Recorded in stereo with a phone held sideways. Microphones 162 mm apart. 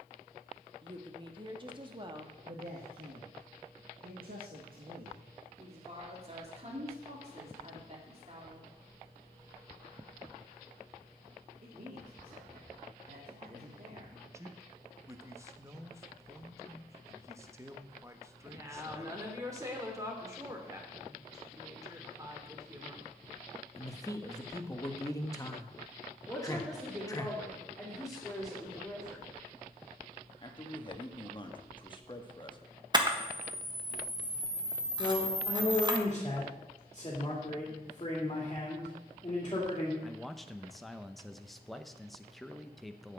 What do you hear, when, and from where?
0.8 s a woman speaking: 30° right (ahead or behind), 1.5 m
2.5 s a man speaking: 65° right (ahead or behind), 1.8 m
5.6 s a woman speaking: 40° right (ahead or behind), 3 m
11.6 s a man speaking: 50° right (ahead or behind), 2.5 m
14.1 s a man speaking: 15° right (ahead or behind), 1.1 m
18.5 s a woman speaking: 20° right (ahead or behind), 2.5 m
23.8 s a man speaking: 20° left (ahead or behind), 1.4 m
26.3 s a woman speaking: centre (ahead or behind), 2.5 m
30.4 s a man speaking: 30° left (ahead or behind), 1.4 m
32.9 s a camera shutter: 25° right (ahead or behind), 1.2 m
35.0 s a man speaking: 30° left (ahead or behind), 2.5 m
40.0 s a man speaking: centre (ahead or behind), 0.6 m